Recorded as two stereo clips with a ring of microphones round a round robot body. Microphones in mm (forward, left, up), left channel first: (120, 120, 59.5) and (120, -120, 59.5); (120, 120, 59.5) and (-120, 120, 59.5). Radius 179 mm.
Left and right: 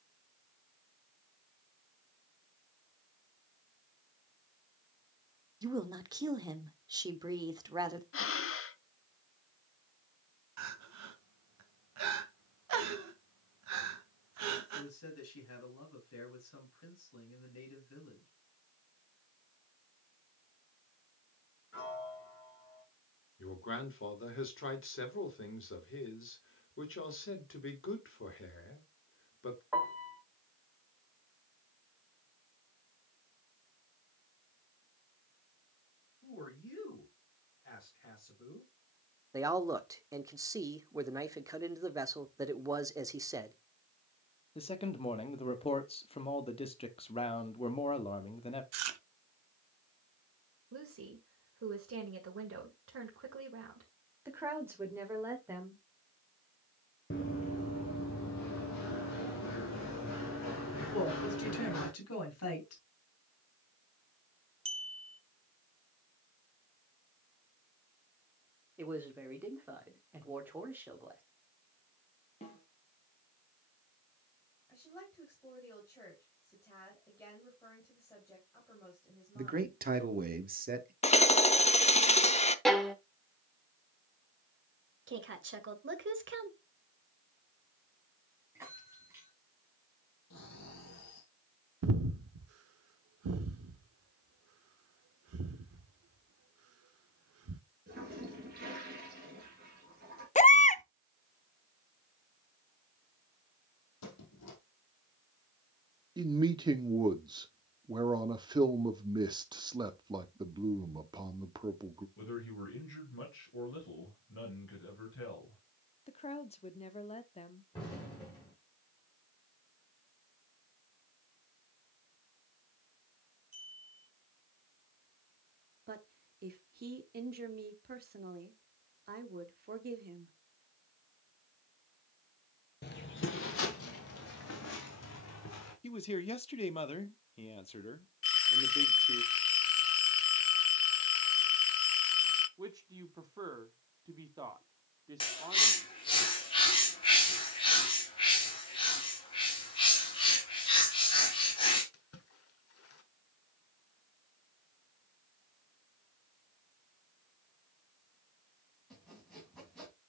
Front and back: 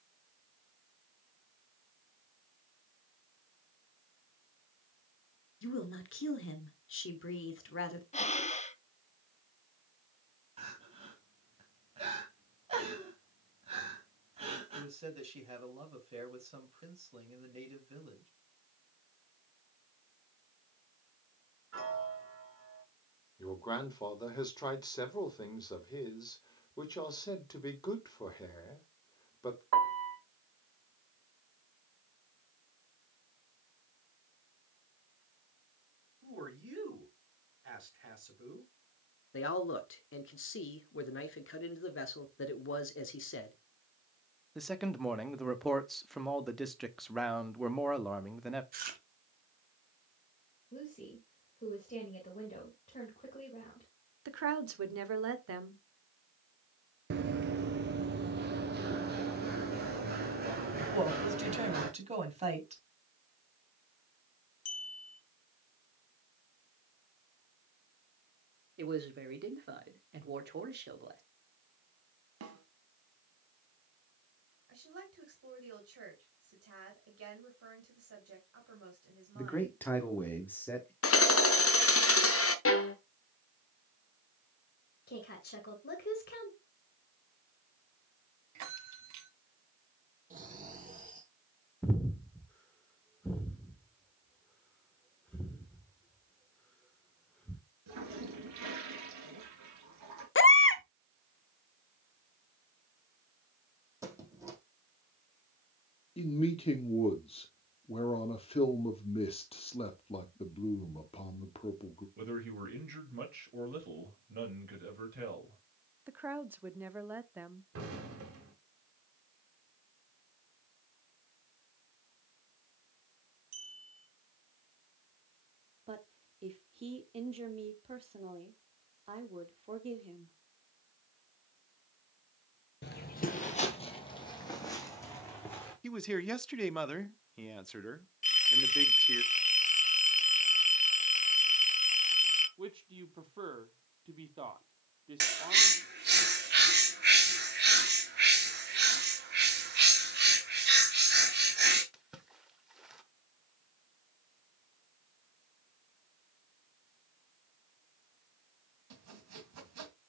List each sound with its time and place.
5.6 s a woman speaking: 20° right, 1.4 m
8.1 s breathing: 65° left, 0.7 m
10.6 s crying: 105° right, 1.1 m
14.7 s a man speaking: 115° left, 4 m
21.7 s a piano: 150° left, 2.5 m
23.4 s a man speaking: 70° left, 2.5 m
29.7 s a piano: 175° right, 2 m
36.2 s a man speaking: 150° left, 3.5 m
39.3 s a man speaking: 15° right, 1.1 m
44.5 s a man speaking: 90° left, 1.0 m
48.7 s chewing: 115° right, 0.7 m
50.7 s a woman speaking: 65° right, 2.0 m
54.2 s a woman speaking: 170° right, 1.4 m
57.1 s running footsteps: 145° left, 0.7 m; by 61.9 s 130° left, 3 m
60.9 s a woman speaking: 120° left, 4 m
64.7 s a clink: 20° right, 1.3 m
68.8 s a man speaking: 170° right, 1.6 m
72.4 s a snare drum: 160° left, 1.6 m
74.7 s a woman speaking: 170° left, 3 m
79.3 s a man speaking: 80° right, 1.3 m
81.0 s hammering: 25° left, 0.9 m
82.7 s a violin: straight ahead, 1.6 m
85.1 s a woman speaking: 55° right, 2.0 m
88.5 s a bell: 175° right, 1.2 m
90.3 s snoring: 125° left, 4.5 m
91.8 s breathing: 85° right, 0.8 m
97.9 s a toilet flushing: 155° right, 1.7 m
100.3 s a baby crying: 30° left, 0.8 m
104.0 s a squeak: 100° left, 4 m
106.2 s a man speaking: 35° right, 0.8 m
112.2 s a man speaking: 135° left, 3.5 m
116.1 s a woman speaking: 105° left, 0.8 m
117.7 s an explosion: 165° left, 2.5 m
123.5 s a clink: 175° right, 2.5 m
125.9 s a woman speaking: 120° right, 1.1 m
132.8 s footsteps: 45° left, 1.1 m; by 135.7 s 80° left, 3 m
135.8 s a man speaking: 85° left, 0.7 m
138.2 s a phone ringing: 60° left, 0.6 m
142.6 s a man speaking: 145° right, 0.9 m
145.2 s a bird: 155° left, 1.3 m
151.9 s a splash: 90° left, 1.4 m
158.9 s sawing: straight behind, 1.9 m